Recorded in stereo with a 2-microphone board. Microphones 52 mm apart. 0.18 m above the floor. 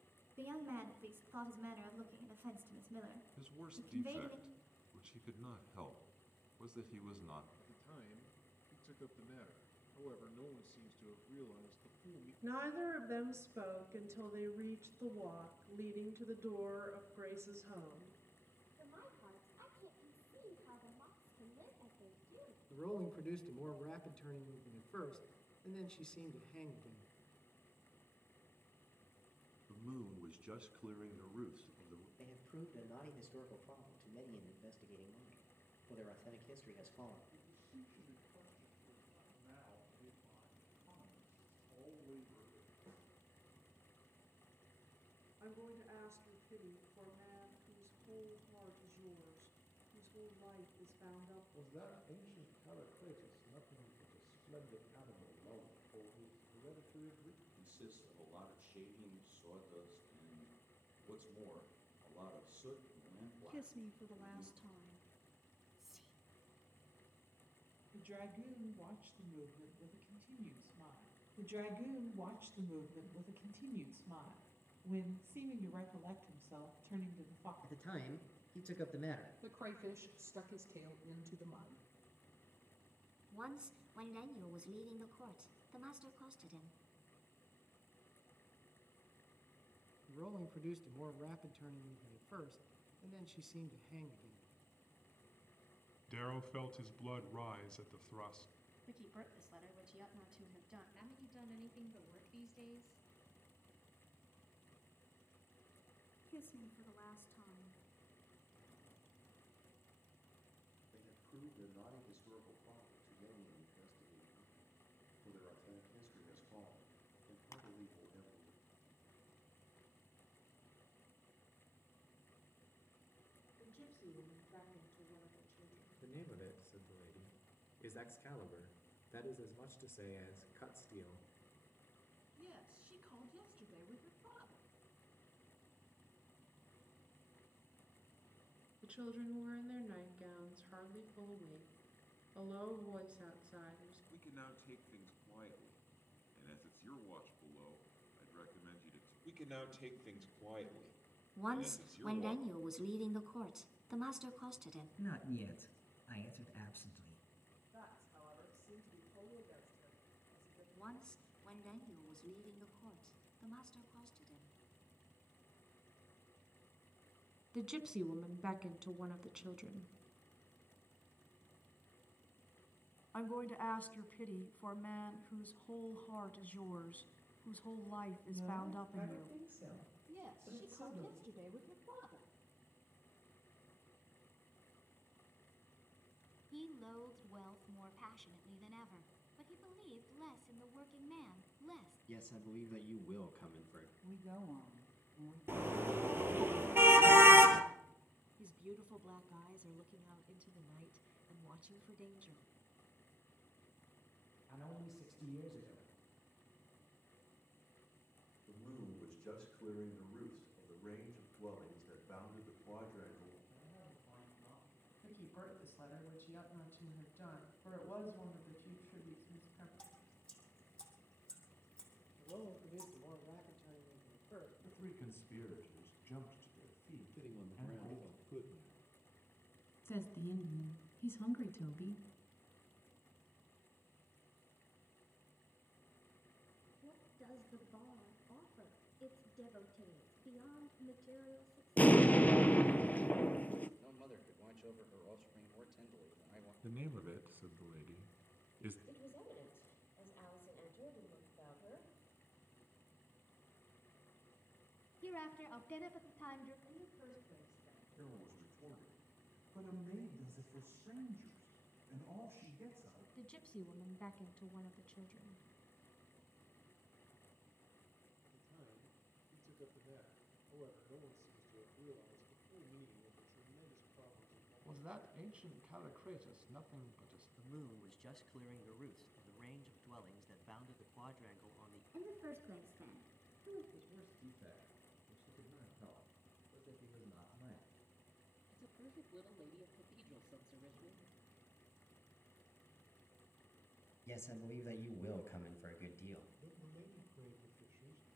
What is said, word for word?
The young man, at least, thought his manner of looking an offense to Miss Miller. His worst defect, which he could not help, was that he was not. At the time, he took up the matter. However, no one seems to have realized the full meaning. Neither of them spoke until they reached the walk leading to the door of Grace's home. For my part, I can't conceive how the moths can live as they do. The rolling produced a more rapid turning movement at first, and then she seemed to hang again. The moon was just clearing the roofs of the... They have proved a naughty historical problem to many in the investigating mind, for their authentic history has fallen. I'm going to ask your pity for a man whose whole heart is yours, whose whole life is bound up. Was that ancient Callicratus nothing but a splendid animal loved for his hereditary breed? It consists of a lot of shaving, sawdust, and what's more, a lot of soot and lamplight. Kiss me for the last time. See. The dragoon watched the movement with a continued smile. The dragoon watched the movement with a continued smile, when, seeming to recollect himself, turning to the fox. At the time, he took up the matter. The crayfish stuck his tail into the mud. Once, when Daniel was leaving the court, the master accosted him. The rolling produced a more rapid turning movement at first, and then she seemed to hang again. Darrow felt his blood rise at the thrust. Ricky burnt this letter, which he ought not to have done. Haven't you done anything but work these days? Kiss me for the last time. They have proved a naughty historical problem to many in investigating, for their authentic history has fallen, and probably will never live. The gypsy woman beckoned to one of the children. The name of it, said the lady, is Excalibur. That is as much to say as cut steel. Yes, she called yesterday with her father. The children were in their nightgowns, hardly full awake. A low voice outside was... We can now take things quietly. And as it's your watch below, I'd recommend you to... T- we can now take things quietly. Once, when watch- Daniel was leaving the court, the master accosted him. Not yet. I answered absently. Facts, however, seemed to be wholly against him. Once, when Daniel was leaving the court, the master accosted him. The gypsy woman beckoned to one of the children. I'm going to ask your pity for a man whose whole heart is yours, whose whole life is no, bound up in you. I don't think so. Yes, but she called yesterday with her father. He loathed wealth more passionately than ever, but he believed less in the working man, less. Yes, I believe that you will come in for it. We go on. We His beautiful black eyes are looking out into the night and watching for danger. And only sixty years ago. The moon was just clearing the roofs of the range of dwellings that bounded the quadrangle. Vicky burnt this letter, which he ought not to have done, for it was one of the few tributes Miss Pepper. The roll produced a more rapid turning movement at first. The three conspirators jumped to their feet, sitting on the ground without foot now. Says the Indian. He's hungry, Toby. What does the bar offer its devotees beyond material success? No mother could watch over her offspring more tenderly than I want. The name of it, said the lady, is... It was evident as Allison entered and looked about her. Hereafter, I'll get up at the time you're in the first place, then. Carol was retorted. But a maid does it for strangers, and all she gets out. The gypsy woman beckoned to one of the children. At the time, he took up the matter. However, no one seems to have realized the full meaning of the tremendous problems. Was that ancient Callicratus nothing but a... The moon was just clearing the roofs of the range of dwellings that bounded the quadrangle on the... In the first place, then. Who was his worst defect, which he could not help, was that he was not mad. It's a perfect little lady of cathedral, said Sir Richmond. Yes, I believe that you will come in for a good deal. But the lady prayed with the shoes.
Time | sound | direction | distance
0.4 | a woman speaking | 45° right (ahead or behind) | 2 m
3.4 | a man speaking | 20° right (ahead or behind) | 1.8 m
7.6 | a man speaking | 20° left (ahead or behind) | 1.4 m
12.4 | a woman speaking | 60° right (ahead or behind) | 2.5 m
18.8 | a woman speaking | 75° right (ahead or behind) | 5.5 m
22.7 | a man speaking | 15° left (ahead or behind) | 2 m
29.7 | a man speaking | 20° right (ahead or behind) | 1.9 m
32.2 | a man speaking | 20° left (ahead or behind) | 4 m
37.3 | a man speaking | 40° right (ahead or behind) | 7.5 m
42.9 | a snare drum | 45° right (ahead or behind) | 6.5 m
45.4 | a woman speaking | 65° right (ahead or behind) | 3 m
51.5 | a man speaking | 10° left (ahead or behind) | 3.5 m
57.6 | a man speaking | 35° right (ahead or behind) | 5.5 m
63.5 | a woman speaking | 20° right (ahead or behind) | 3 m
65.8 | whispering | 5° right (ahead or behind) | 1.4 m
67.9 | a woman speaking | 30° right (ahead or behind) | 4 m
71.4 | a woman speaking | 50° right (ahead or behind) | 4 m
77.6 | a man speaking | 25° left (ahead or behind) | 2 m
79.4 | a woman speaking | 65° right (ahead or behind) | 4 m
83.3 | a woman speaking | 20° right (ahead or behind) | 1.7 m
90.1 | a man speaking | 5° right (ahead or behind) | 1.3 m
96.1 | a man speaking | 15° left (ahead or behind) | 1.2 m
98.9 | a woman speaking | 15° right (ahead or behind) | 1.4 m
101.0 | a woman speaking | 5° right (ahead or behind) | 3 m
106.3 | a woman speaking | 45° left (ahead or behind) | 1.7 m
110.9 | a man speaking | 30° right (ahead or behind) | 7 m
117.5 | crushing | 65° left (ahead or behind) | 2.5 m
123.6 | a woman speaking | 30° left (ahead or behind) | 7.5 m
126.0 | a man speaking | 50° left (ahead or behind) | 2.5 m
132.4 | a woman speaking | 25° right (ahead or behind) | 2.5 m
138.8 | a woman speaking | 25° right (ahead or behind) | 2.5 m
144.1 | a man speaking | 45° left (ahead or behind) | 1.6 m
149.2 | a man speaking | 20° right (ahead or behind) | 3.5 m
151.4 | a woman speaking | 10° right (ahead or behind) | 1.4 m
155.0 | a man speaking | 45° left (ahead or behind) | 2 m
157.7 | a woman speaking | 55° right (ahead or behind) | 8.5 m
160.7 | a woman speaking | 15° left (ahead or behind) | 1.9 m
167.5 | a woman speaking | 10° right (ahead or behind) | 1.2 m
173.1 | a woman speaking | 35° left (ahead or behind) | 1.1 m
178.3 | a woman speaking | 40° right (ahead or behind) | 5 m
180.1 | a woman speaking | 50° right (ahead or behind) | 3.5 m
186.5 | a woman speaking | centre (ahead or behind) | 1.2 m
192.1 | a man speaking | 25° left (ahead or behind) | 1.3 m
194.0 | a woman speaking | 50° right (ahead or behind) | 3.5 m
195.5 | a car horn | 45° right (ahead or behind) | 2.5 m
198.4 | a woman speaking | 25° right (ahead or behind) | 1.3 m
204.5 | a man speaking | centre (ahead or behind) | 5.5 m
208.5 | a man speaking | 20° left (ahead or behind) | 8.5 m
213.5 | a man speaking | 45° left (ahead or behind) | 7.5 m
215.0 | a woman speaking | 40° left (ahead or behind) | 7 m
219.8 | dripping | 20° left (ahead or behind) | 4 m
222.2 | a man speaking | 20° left (ahead or behind) | 5 m
224.6 | a man speaking | 45° left (ahead or behind) | 5 m
227.2 | a man speaking | 20° left (ahead or behind) | 3.5 m
229.8 | a woman speaking | 50° left (ahead or behind) | 2 m
236.8 | a woman speaking | 5° left (ahead or behind) | 1.9 m
241.8 | an explosion | 30° left (ahead or behind) | 0.7 m
243.8 | a man speaking | 15° right (ahead or behind) | 3.5 m
246.6 | a man speaking | 40° right (ahead or behind) | 1.3 m
248.9 | a woman speaking | 45° left (ahead or behind) | 4.5 m
255.0 | a woman speaking | 30° left (ahead or behind) | 1.1 m
256.6 | a woman speaking | 15° right (ahead or behind) | 7.5 m
258.0 | a man speaking | 50° right (ahead or behind) | 10 m
263.1 | a woman speaking | 25° left (ahead or behind) | 1.4 m
268.2 | a man speaking | 70° right (ahead or behind) | 5.5 m
274.6 | a man speaking | 25° right (ahead or behind) | 1.4 m
277.4 | a man speaking | 10° left (ahead or behind) | 1.0 m
281.9 | a woman speaking | 50° right (ahead or behind) | 2 m
283.7 | a man speaking | 30° right (ahead or behind) | 3 m
288.5 | a man speaking | 20° right (ahead or behind) | 3 m
294.1 | a man speaking | 55° left (ahead or behind) | 3 m
296.4 | a man speaking | 60° right (ahead or behind) | 4.5 m